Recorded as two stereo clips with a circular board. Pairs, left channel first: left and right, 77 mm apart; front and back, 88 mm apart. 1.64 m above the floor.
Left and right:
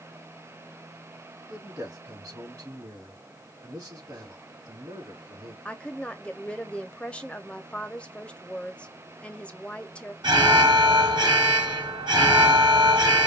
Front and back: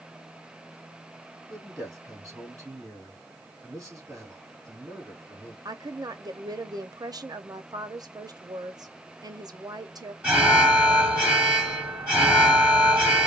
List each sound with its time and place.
1.5 s a man speaking: 130° right, 3 m
5.7 s a woman speaking: 160° left, 0.6 m
10.2 s an alarm: 110° right, 2.5 m